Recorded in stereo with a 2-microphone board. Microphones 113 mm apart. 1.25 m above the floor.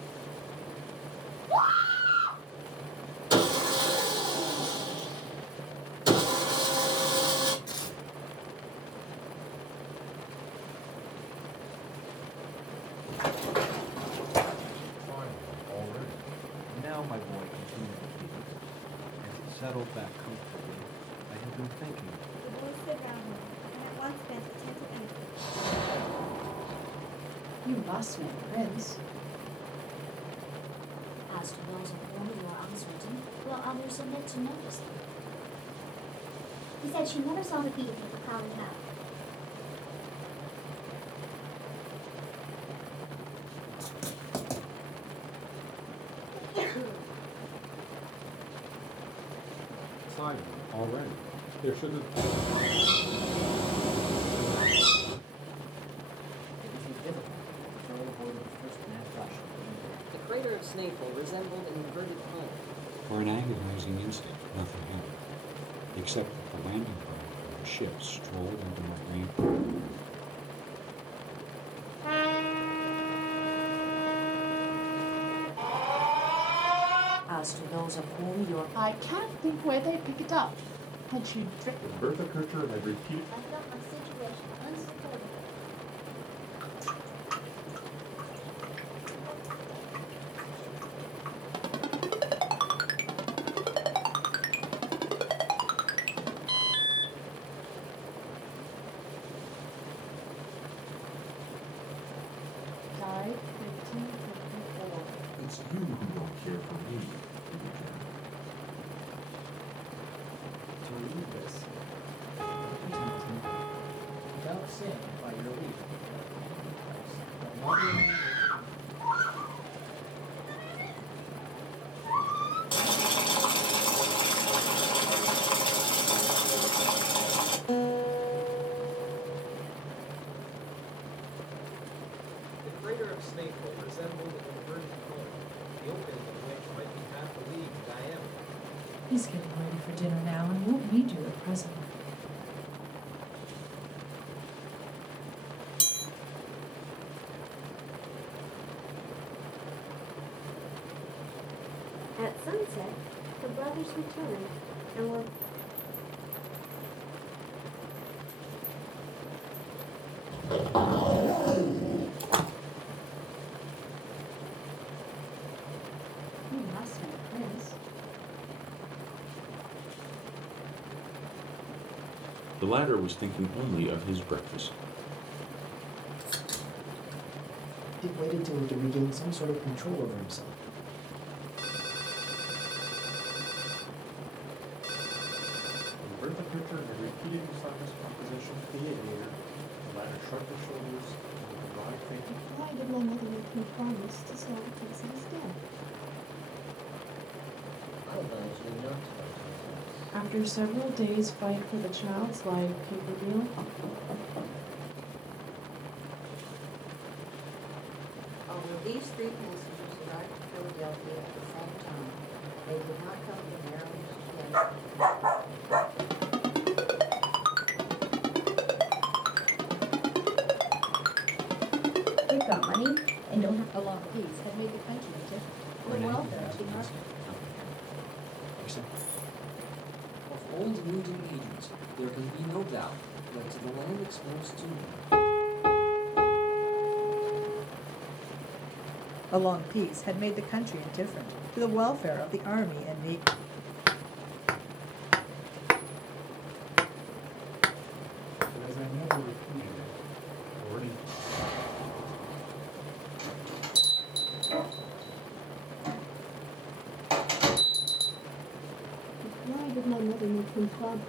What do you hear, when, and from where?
1.5 s a scream: 55° right (ahead or behind), 1.7 m
3.3 s sawing: 40° right (ahead or behind), 1.5 m
7.7 s tearing paper: 40° left (ahead or behind), 0.8 m
13.1 s running footsteps: 65° left (ahead or behind), 2.5 m; by 14.9 s 15° left (ahead or behind), 2 m
15.0 s a man speaking: 15° right (ahead or behind), 2.5 m
16.7 s a man speaking: 15° right (ahead or behind), 0.9 m
22.4 s a woman speaking: 70° left (ahead or behind), 0.6 m
25.4 s a whoosh: 50° left (ahead or behind), 1.3 m
27.6 s a woman speaking: 30° right (ahead or behind), 1.7 m
31.3 s a woman speaking: 55° left (ahead or behind), 1.1 m
36.8 s a woman speaking: 50° left (ahead or behind), 1.9 m
43.8 s writing: 25° left (ahead or behind), 1.6 m
46.3 s a sneeze: 80° left, 1.1 m
50.1 s a man speaking: 55° left (ahead or behind), 0.6 m
52.2 s a bird: 55° left (ahead or behind), 1.3 m
56.6 s a man speaking: 5° right (ahead or behind), 2.0 m
60.1 s a man speaking: 50° right (ahead or behind), 0.6 m
63.1 s a man speaking: 80° right, 0.6 m
69.4 s an explosion: 20° right (ahead or behind), 0.8 m
72.0 s a trumpet: 80° left, 2 m
75.6 s an alarm: 60° right (ahead or behind), 1.5 m
77.3 s a woman speaking: 25° left (ahead or behind), 0.9 m
78.8 s a woman speaking: 35° right (ahead or behind), 0.8 m
81.8 s a man speaking: 25° left (ahead or behind), 1.3 m
83.3 s a woman speaking: 20° right (ahead or behind), 2 m
86.6 s a running tap: 10° right (ahead or behind), 1.5 m
91.5 s a ringtone: 45° right (ahead or behind), 0.6 m
96.5 s an alarm: 40° right (ahead or behind), 0.8 m
103.0 s a woman speaking: 30° right (ahead or behind), 1.5 m
105.4 s a man speaking: 80° left, 1.4 m
110.8 s a man speaking: 40° right (ahead or behind), 2 m
112.4 s a piano: 5° right (ahead or behind), 1.0 m
114.3 s a man speaking: 10° left (ahead or behind), 1.2 m
117.7 s a scream: 55° left (ahead or behind), 1.4 m
122.7 s boiling: 50° left (ahead or behind), 0.9 m
127.7 s a guitar: 60° left (ahead or behind), 0.5 m
132.7 s a man speaking: 5° right (ahead or behind), 2.5 m
139.1 s a woman speaking: centre (ahead or behind), 1.4 m
145.8 s a chime: 50° left (ahead or behind), 0.8 m
152.2 s a woman speaking: 10° right (ahead or behind), 0.8 m
155.3 s a rattle: 70° left (ahead or behind), 2.5 m
160.3 s a zipper: 45° left (ahead or behind), 1.5 m
162.2 s a splash: 55° right (ahead or behind), 0.8 m
166.5 s a woman speaking: 10° left (ahead or behind), 1.6 m
172.6 s a man speaking: 65° right (ahead or behind), 0.9 m
176.2 s a crack: 45° left (ahead or behind), 1.3 m
178.0 s a man speaking: 5° right (ahead or behind), 1.5 m
181.6 s a ringtone: 35° left (ahead or behind), 1.2 m
186.0 s a man speaking: 35° right (ahead or behind), 0.8 m
192.3 s a woman speaking: 90° right, 0.9 m
198.1 s a man speaking: 45° left (ahead or behind), 1.8 m
200.1 s a woman speaking: 30° right (ahead or behind), 1.2 m
203.6 s knocking: 75° left (ahead or behind), 2.0 m
208.5 s a woman speaking: 10° left (ahead or behind), 2 m
214.5 s a dog barking: 40° right (ahead or behind), 1.1 m
216.0 s a ringtone: 45° right (ahead or behind), 0.7 m
222.3 s a woman speaking: 15° right (ahead or behind), 2.5 m
223.7 s a woman speaking: 45° left (ahead or behind), 0.7 m
225.8 s a man speaking: 5° left (ahead or behind), 1.2 m
228.9 s keys jangling: 30° left (ahead or behind), 0.9 m
230.3 s a man speaking: 55° left (ahead or behind), 1.6 m
235.1 s a piano: 60° left (ahead or behind), 1.8 m
239.3 s a woman speaking: 25° left (ahead or behind), 0.6 m
243.3 s hammering: 15° right (ahead or behind), 0.7 m
248.5 s a man speaking: 30° right (ahead or behind), 2.5 m
251.1 s a whoosh: 55° left (ahead or behind), 1.9 m
253.2 s a bell: 55° right (ahead or behind), 1.5 m
259.2 s a woman speaking: 80° left, 1.7 m